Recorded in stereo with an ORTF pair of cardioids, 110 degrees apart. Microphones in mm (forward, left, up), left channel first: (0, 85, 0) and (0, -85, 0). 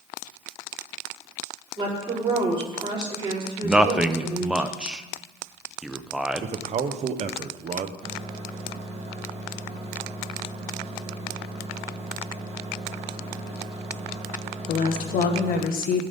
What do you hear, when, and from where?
1.8 s a woman speaking: 30° right, 4.5 m
3.6 s a man speaking: 5° right, 0.8 m
6.4 s a man speaking: 45° right, 1.1 m
8.0 s a microwave: 40° right, 1.5 m
14.7 s a woman speaking: 60° left, 1.7 m